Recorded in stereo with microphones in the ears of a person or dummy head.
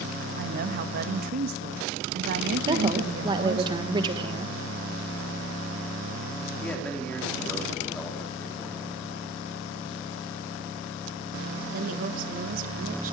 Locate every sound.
0.4 s a woman speaking: 50° right (ahead or behind), 1.9 m
2.7 s a woman speaking: 30° right (ahead or behind), 1.7 m
6.6 s a man speaking: 10° left (ahead or behind), 4 m
11.7 s a woman speaking: 55° right (ahead or behind), 1.2 m